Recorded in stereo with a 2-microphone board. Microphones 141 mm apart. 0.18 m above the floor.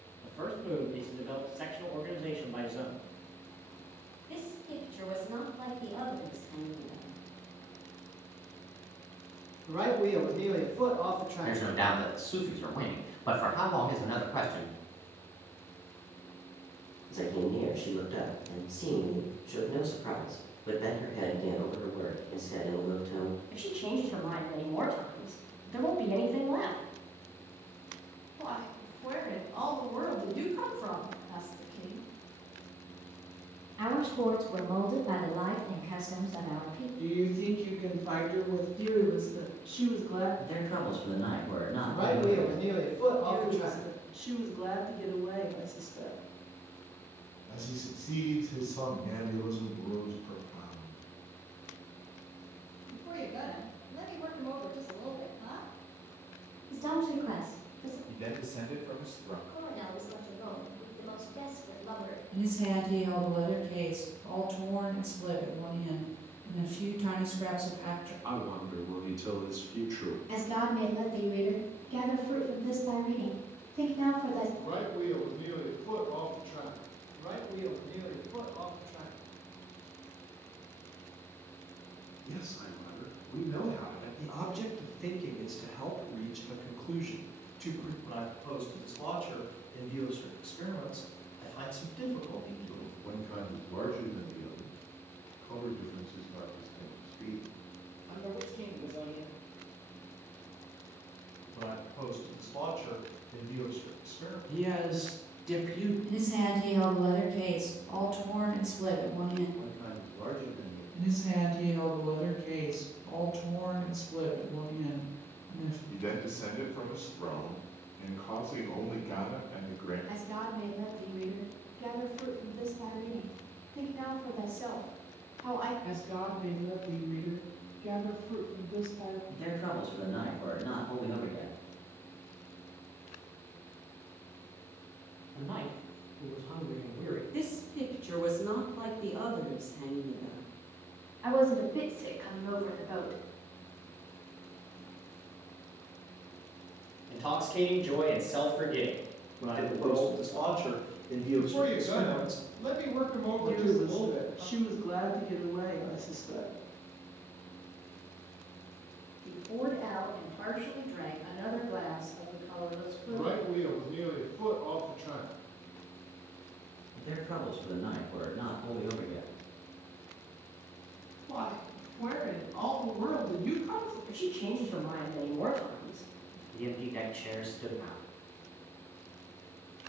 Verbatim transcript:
The first move is to develop sectional organization by zone. This picture was not like the others, anyway. The right wheel was nearly a foot off the track. There's no doubt that the Sufis are winning, but for how long is another question. As I came near, she looked up, and seeing me, showed no surprise, but bent her head again over her work and said in a low tone, "If she changed her mind many more times, there won't be anything left." "Why, where in all the world did you come from?" asked the king. "Our sports were molded by the life and customs of our people." "Do you think you can fight her with..." Deary whispered. She was glad their troubles for the night were not... The right wheel was nearly a foot off the track. She was glad to get away, I suspect. As he succeeds, his somnambulism grows profound. "Before you're done, let me work him over just a little bit, huh?" "His daughter's request." He then descended from his throne. Coronel was left alone with the most desperate lover. In his hand he held a leather case, all torn and split at one end, and a few tiny scraps of hatchet. I wonder, will he tell his future? As God may let thee, reader, gather fruit from this thy reading. Think now for thy... The right wheel was nearly a foot off the track. The right wheel was nearly a foot off the track. Yes, my mother, we know how to. The object of thinking is to help reach a conclusion. To when I propose to dislodge her in view of certain experiments, I find some difficulty in doing. One kind is larger than the other. Color differences not distinct speed. Under which king was I in? When I propose to dislodge her in view of certain experiments. He has depute. In his hand he held a leather case, all torn and split at one end. One kind is larger than the other. In his hand he held a leather case, all torn and split at one end. He then descended from his throne, and causing only Ghana and the Grand... As God may let thee, reader, gather fruit from this thy reading. Think now for thyself, how I... As God may let thee, reader, gather fruit from this thy... Their troubles for the night were not wholly over yet. A knight who was hungry and weary. This picture was not like the others hanging about. I wasn't a bit sick coming over in the boat. Intoxicating joy and self-forgetting. When I proposed to dislodge her in view of certain experiments, let me work him over just a little bit. She was glad to get away, I suspect. He poured out and partially drank another glass of the colorless fluid. The right wheel was nearly a foot off the track. Their troubles for the night were not wholly over yet. Why, where in all the world did you come from? If she changed her mind many more times, the empty deck chairs stood out.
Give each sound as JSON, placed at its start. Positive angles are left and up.
{"t": 0.2, "sound": "a man speaking", "side_deg": -5, "distance_m": 1.0}
{"t": 4.3, "sound": "a woman speaking", "side_deg": -15, "distance_m": 1.3}
{"t": 9.7, "sound": "a man speaking", "side_deg": -15, "distance_m": 1.2}
{"t": 11.4, "sound": "a man speaking", "side_deg": 25, "distance_m": 1.0}
{"t": 17.1, "sound": "a man speaking", "side_deg": 30, "distance_m": 1.3}
{"t": 23.5, "sound": "a woman speaking", "side_deg": -5, "distance_m": 1.0}
{"t": 28.4, "sound": "a woman speaking", "side_deg": -15, "distance_m": 1.3}
{"t": 33.8, "sound": "a woman speaking", "side_deg": -30, "distance_m": 1.5}
{"t": 37.0, "sound": "a woman speaking", "side_deg": -15, "distance_m": 1.4}
{"t": 38.8, "sound": "a woman speaking", "side_deg": -40, "distance_m": 1.4}
{"t": 40.4, "sound": "a man speaking", "side_deg": 35, "distance_m": 2.0}
{"t": 41.9, "sound": "a man speaking", "side_deg": 40, "distance_m": 1.2}
{"t": 43.2, "sound": "a woman speaking", "side_deg": -5, "distance_m": 1.0}
{"t": 47.5, "sound": "a man speaking", "side_deg": 25, "distance_m": 1.3}
{"t": 52.9, "sound": "a woman speaking", "side_deg": -5, "distance_m": 1.4}
{"t": 56.7, "sound": "a woman speaking", "side_deg": -25, "distance_m": 1.5}
{"t": 58.1, "sound": "a man speaking", "side_deg": -40, "distance_m": 1.8}
{"t": 59.5, "sound": "a woman speaking", "side_deg": -35, "distance_m": 1.6}
{"t": 62.3, "sound": "a woman speaking", "side_deg": -45, "distance_m": 1.7}
{"t": 68.2, "sound": "a man speaking", "side_deg": -25, "distance_m": 1.3}
{"t": 70.3, "sound": "a woman speaking", "side_deg": -50, "distance_m": 2.0}
{"t": 74.6, "sound": "a man speaking", "side_deg": 40, "distance_m": 1.5}
{"t": 77.2, "sound": "a man speaking", "side_deg": -20, "distance_m": 1.0}
{"t": 82.2, "sound": "a man speaking", "side_deg": 25, "distance_m": 1.5}
{"t": 84.2, "sound": "a man speaking", "side_deg": 0, "distance_m": 1.1}
{"t": 88.0, "sound": "a man speaking", "side_deg": 10, "distance_m": 1.6}
{"t": 93.0, "sound": "a man speaking", "side_deg": 5, "distance_m": 1.7}
{"t": 98.1, "sound": "a man speaking", "side_deg": -45, "distance_m": 1.7}
{"t": 101.5, "sound": "a man speaking", "side_deg": 20, "distance_m": 1.4}
{"t": 104.5, "sound": "a man speaking", "side_deg": 0, "distance_m": 1.0}
{"t": 106.0, "sound": "a woman speaking", "side_deg": -5, "distance_m": 1.1}
{"t": 109.5, "sound": "a man speaking", "side_deg": -15, "distance_m": 1.2}
{"t": 110.9, "sound": "a woman speaking", "side_deg": 0, "distance_m": 1.1}
{"t": 115.9, "sound": "a man speaking", "side_deg": 15, "distance_m": 1.3}
{"t": 120.1, "sound": "a woman speaking", "side_deg": -15, "distance_m": 1.3}
{"t": 125.8, "sound": "a woman speaking", "side_deg": -40, "distance_m": 1.7}
{"t": 129.3, "sound": "a man speaking", "side_deg": 30, "distance_m": 1.5}
{"t": 135.3, "sound": "a man speaking", "side_deg": -15, "distance_m": 1.0}
{"t": 137.3, "sound": "a woman speaking", "side_deg": -15, "distance_m": 1.2}
{"t": 141.2, "sound": "a woman speaking", "side_deg": -15, "distance_m": 1.0}
{"t": 147.1, "sound": "a man speaking", "side_deg": -5, "distance_m": 1.4}
{"t": 149.4, "sound": "a man speaking", "side_deg": -30, "distance_m": 1.5}
{"t": 151.3, "sound": "a woman speaking", "side_deg": -30, "distance_m": 1.6}
{"t": 153.4, "sound": "a woman speaking", "side_deg": 5, "distance_m": 1.6}
{"t": 159.2, "sound": "a woman speaking", "side_deg": -5, "distance_m": 1.7}
{"t": 163.1, "sound": "a man speaking", "side_deg": -10, "distance_m": 1.9}
{"t": 166.9, "sound": "a man speaking", "side_deg": -30, "distance_m": 1.6}
{"t": 171.3, "sound": "a woman speaking", "side_deg": 5, "distance_m": 1.7}
{"t": 174.1, "sound": "a woman speaking", "side_deg": -15, "distance_m": 1.5}
{"t": 176.5, "sound": "a man speaking", "side_deg": 10, "distance_m": 1.1}